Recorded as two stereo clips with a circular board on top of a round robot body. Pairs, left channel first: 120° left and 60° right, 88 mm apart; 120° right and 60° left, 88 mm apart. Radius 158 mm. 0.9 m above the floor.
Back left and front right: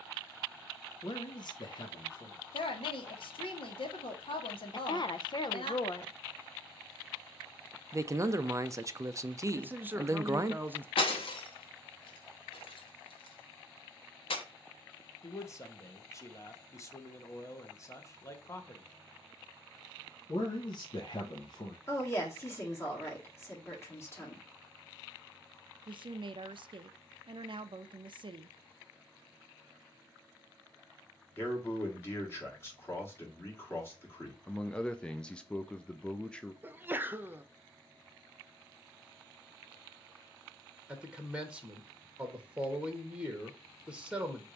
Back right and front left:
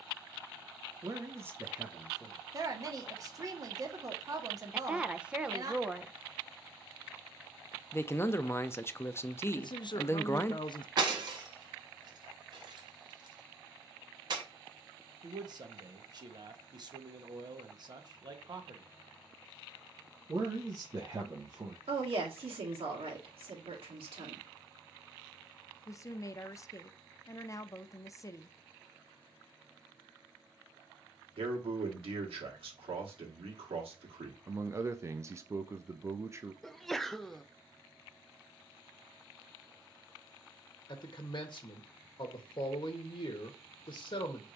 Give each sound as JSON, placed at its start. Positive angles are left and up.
{"t": 1.0, "sound": "a man speaking", "azimuth_deg": 95, "distance_m": 1.1}
{"t": 2.5, "sound": "a woman speaking", "azimuth_deg": 110, "distance_m": 1.1}
{"t": 4.7, "sound": "a woman speaking", "azimuth_deg": 135, "distance_m": 0.6}
{"t": 7.9, "sound": "a man speaking", "azimuth_deg": -80, "distance_m": 0.6}
{"t": 9.5, "sound": "a man speaking", "azimuth_deg": -125, "distance_m": 0.6}
{"t": 11.0, "sound": "breaking glass", "azimuth_deg": 100, "distance_m": 0.6}
{"t": 15.2, "sound": "a man speaking", "azimuth_deg": 75, "distance_m": 1.1}
{"t": 20.3, "sound": "a man speaking", "azimuth_deg": 100, "distance_m": 1.0}
{"t": 21.9, "sound": "a woman speaking", "azimuth_deg": 60, "distance_m": 1.7}
{"t": 25.9, "sound": "a woman speaking", "azimuth_deg": -70, "distance_m": 0.5}
{"t": 31.4, "sound": "a man speaking", "azimuth_deg": 60, "distance_m": 1.7}
{"t": 34.5, "sound": "a man speaking", "azimuth_deg": 50, "distance_m": 0.6}
{"t": 36.6, "sound": "a sneeze", "azimuth_deg": -40, "distance_m": 0.7}
{"t": 40.9, "sound": "a man speaking", "azimuth_deg": -140, "distance_m": 1.0}